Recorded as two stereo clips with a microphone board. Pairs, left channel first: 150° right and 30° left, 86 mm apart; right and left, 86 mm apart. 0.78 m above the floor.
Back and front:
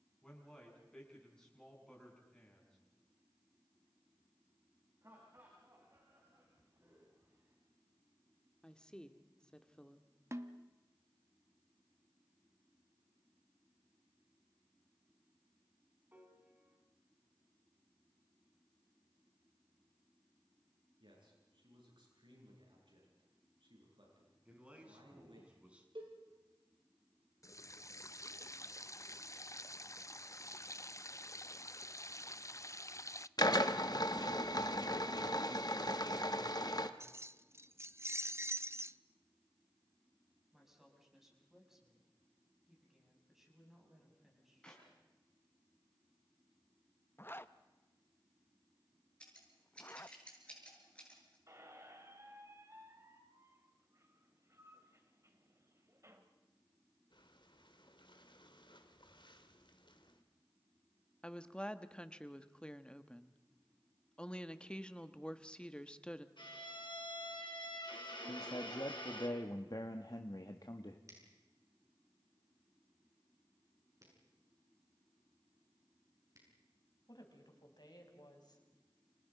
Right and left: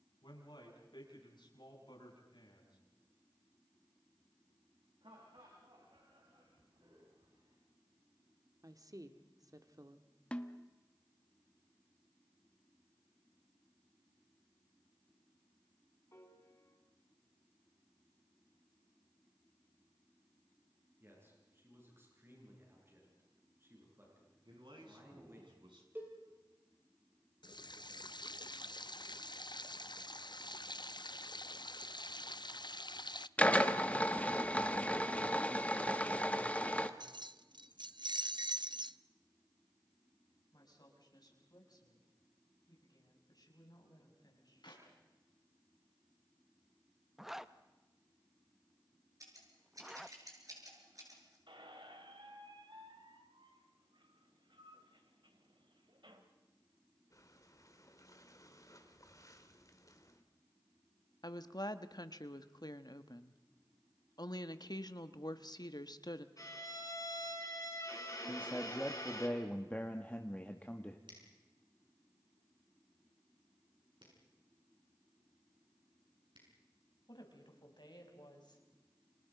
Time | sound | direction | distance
0.2 | a man speaking | 70° right | 7.5 m
5.0 | laughter | 85° left | 5 m
8.6 | a woman speaking | 130° left | 1.6 m
10.3 | a snare drum | 15° right | 1.1 m
16.1 | a piano | 35° right | 3 m
21.0 | a man speaking | 30° left | 9 m
24.4 | a man speaking | 105° left | 7 m
25.9 | a cowbell | 25° left | 5 m
27.4 | a running tap | 105° right | 0.5 m
33.4 | a drill | 160° right | 1.4 m
37.0 | keys jangling | 85° left | 0.6 m
40.5 | a woman speaking | 55° right | 6.5 m
44.6 | a clap | 70° right | 6 m
47.2 | a zipper | 170° left | 0.8 m
49.2 | scissors | 135° left | 6.5 m
51.5 | a squeak | 85° left | 2.5 m
57.1 | breathing | 135° right | 2.5 m
61.2 | a woman speaking | 75° right | 1.2 m
66.4 | a violin | 135° right | 5 m
68.3 | a man speaking | 160° right | 1.3 m
71.1 | a finger snap | 80° left | 7.5 m
77.1 | a woman speaking | 120° right | 5 m